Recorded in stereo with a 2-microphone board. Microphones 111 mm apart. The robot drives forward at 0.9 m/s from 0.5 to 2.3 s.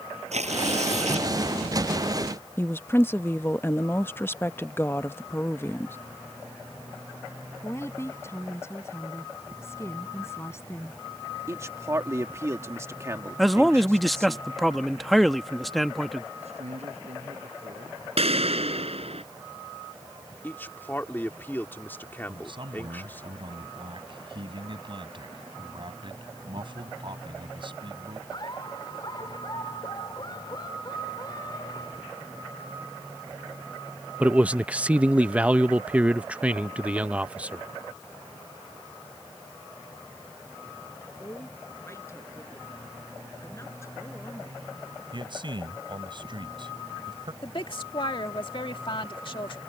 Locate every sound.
0.3 s tearing paper: 90° right; by 1.3 s 85° right
2.6 s a woman speaking: 20° left (ahead or behind)
7.6 s a woman speaking: 25° left (ahead or behind)
11.5 s a man speaking: 25° right (ahead or behind)
13.4 s a man speaking: centre (ahead or behind)
16.4 s a man speaking: 75° right (ahead or behind)
18.2 s an explosion: 65° right (ahead or behind)
20.4 s a man speaking: 20° left (ahead or behind)
22.3 s a man speaking: 50° right (ahead or behind)
28.3 s laughter: 45° left (ahead or behind)
34.2 s a man speaking: 10° right (ahead or behind)
41.2 s a woman speaking: 25° left (ahead or behind)
45.1 s a man speaking: 45° right (ahead or behind)
47.4 s a woman speaking: 50° left (ahead or behind)